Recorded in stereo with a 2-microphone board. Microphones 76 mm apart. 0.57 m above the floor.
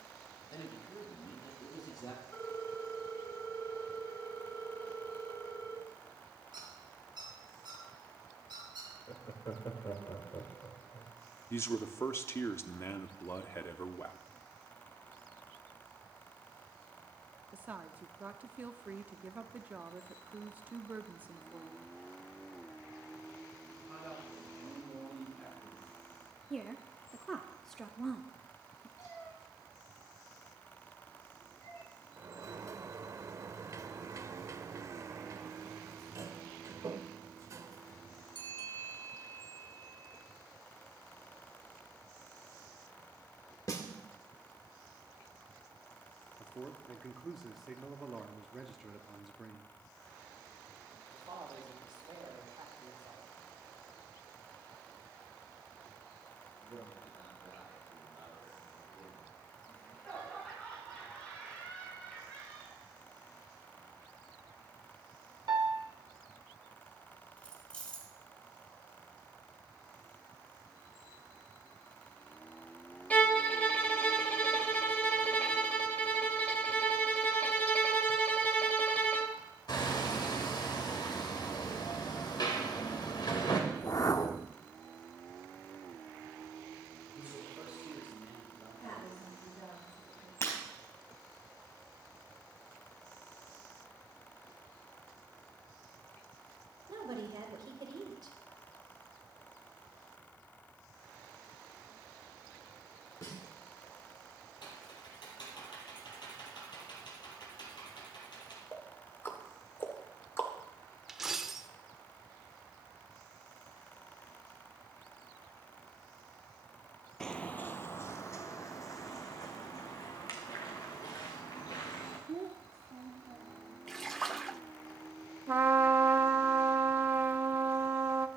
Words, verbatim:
And it occurred to me that it was exactly... These were the first tears the man of blood had ever wept. Besides, you've got to feel free to give up the job if it proves too burdensome for you. Here, the clock struck one. Fourth and conclusive signal of alarm was registered upon his brain. The father is in despair and attacked himself. Woman did not die to another woman. Nobody had what he could eat.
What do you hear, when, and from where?
0.5 s a man speaking: 60° left (ahead or behind), 3 m; by 2.2 s 50° left (ahead or behind), 4.5 m
2.3 s a ringtone: 35° left (ahead or behind), 3.5 m
6.5 s a squeak: 75° right (ahead or behind), 5 m
9.1 s laughter: 55° left (ahead or behind), 1.5 m
11.5 s a man speaking: 35° left (ahead or behind), 0.8 m
17.5 s a woman speaking: 20° right (ahead or behind), 0.8 m
23.7 s a man speaking: centre (ahead or behind), 6 m
26.5 s a woman speaking: 5° left (ahead or behind), 0.7 m
29.0 s a cat meowing: 40° left (ahead or behind), 3.5 m
32.2 s a sliding door: 45° right (ahead or behind), 0.6 m
38.4 s a bell: 85° right, 2 m
43.7 s a snare drum: 45° left (ahead or behind), 1.8 m
46.4 s a man speaking: centre (ahead or behind), 0.9 m
51.1 s a woman speaking: 70° right (ahead or behind), 3.5 m
56.6 s a man speaking: 35° right (ahead or behind), 5.5 m
59.7 s laughter: 10° left (ahead or behind), 7.5 m
65.5 s a piano: 60° right (ahead or behind), 1.2 m
67.4 s keys jangling: 20° left (ahead or behind), 2.5 m
73.1 s a violin: 25° left (ahead or behind), 1.1 m
79.7 s hammering: 65° left (ahead or behind), 2 m
83.7 s a whoosh: 50° left (ahead or behind), 0.7 m
87.2 s a man speaking: 20° right (ahead or behind), 4 m
88.8 s a woman speaking: 55° left (ahead or behind), 8.5 m
90.4 s breaking glass: 40° left (ahead or behind), 4.5 m
96.9 s a woman speaking: 65° right (ahead or behind), 2.5 m
103.2 s a snare drum: 55° left (ahead or behind), 5 m
104.6 s typing on a keyboard: 75° left (ahead or behind), 4 m
108.7 s ticking: 30° left (ahead or behind), 1.6 m
111.1 s a dropped coin: 10° right (ahead or behind), 0.7 m
117.2 s footsteps: 10° left (ahead or behind), 0.6 m; by 122.2 s 50° left (ahead or behind), 3 m
122.3 s a child speaking: 45° right (ahead or behind), 0.7 m
123.9 s a splash: 5° left (ahead or behind), 0.5 m
125.5 s a trumpet: 30° right (ahead or behind), 0.6 m